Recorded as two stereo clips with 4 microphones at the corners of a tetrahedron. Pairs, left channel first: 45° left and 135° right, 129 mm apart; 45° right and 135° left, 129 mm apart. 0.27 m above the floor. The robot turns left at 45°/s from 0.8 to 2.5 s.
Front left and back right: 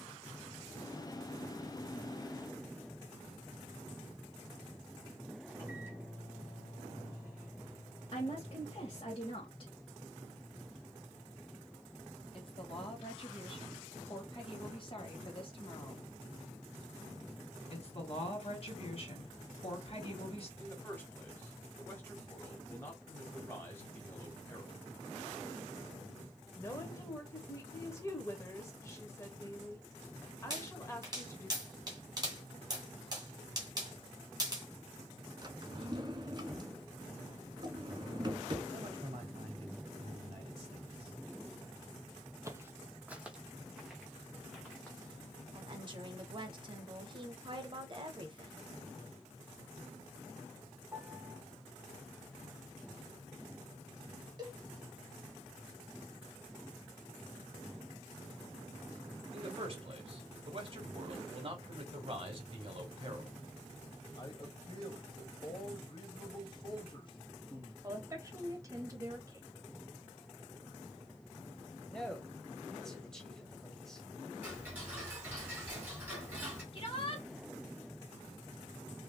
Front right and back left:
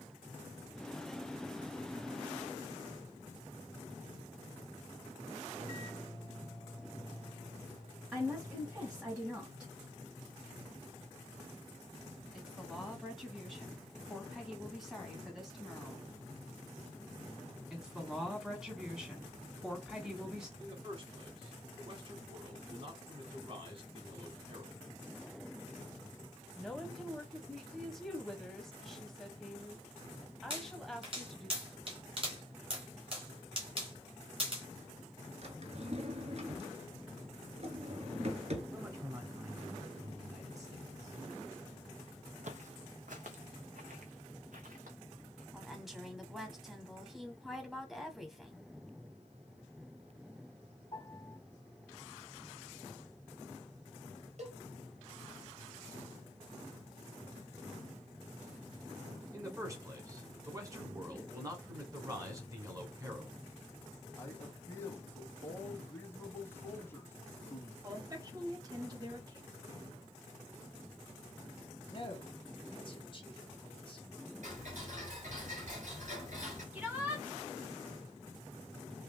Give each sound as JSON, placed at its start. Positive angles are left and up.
{"t": 5.5, "sound": "a microwave", "azimuth_deg": 155, "distance_m": 2.5}
{"t": 8.1, "sound": "a woman speaking", "azimuth_deg": 60, "distance_m": 1.5}
{"t": 12.3, "sound": "a woman speaking", "azimuth_deg": 50, "distance_m": 1.5}
{"t": 17.7, "sound": "a woman speaking", "azimuth_deg": 50, "distance_m": 2.0}
{"t": 20.6, "sound": "a man speaking", "azimuth_deg": 115, "distance_m": 1.7}
{"t": 26.6, "sound": "a woman speaking", "azimuth_deg": 40, "distance_m": 1.1}
{"t": 30.5, "sound": "a pop", "azimuth_deg": 170, "distance_m": 2.5}
{"t": 35.4, "sound": "a drawer", "azimuth_deg": 170, "distance_m": 0.9}
{"t": 38.7, "sound": "a man speaking", "azimuth_deg": -170, "distance_m": 1.8}
{"t": 42.4, "sound": "footsteps", "azimuth_deg": 160, "distance_m": 0.7}
{"t": 45.5, "sound": "a woman speaking", "azimuth_deg": -140, "distance_m": 1.1}
{"t": 50.9, "sound": "a piano", "azimuth_deg": -65, "distance_m": 1.0}
{"t": 54.4, "sound": "a cowbell", "azimuth_deg": 165, "distance_m": 1.9}
{"t": 59.3, "sound": "a man speaking", "azimuth_deg": -170, "distance_m": 1.4}
{"t": 64.2, "sound": "a man speaking", "azimuth_deg": 15, "distance_m": 1.4}
{"t": 67.8, "sound": "a woman speaking", "azimuth_deg": 175, "distance_m": 1.3}
{"t": 71.9, "sound": "a man speaking", "azimuth_deg": -40, "distance_m": 1.2}
{"t": 74.4, "sound": "ticking", "azimuth_deg": 150, "distance_m": 3.0}
{"t": 76.7, "sound": "a shout", "azimuth_deg": 60, "distance_m": 1.7}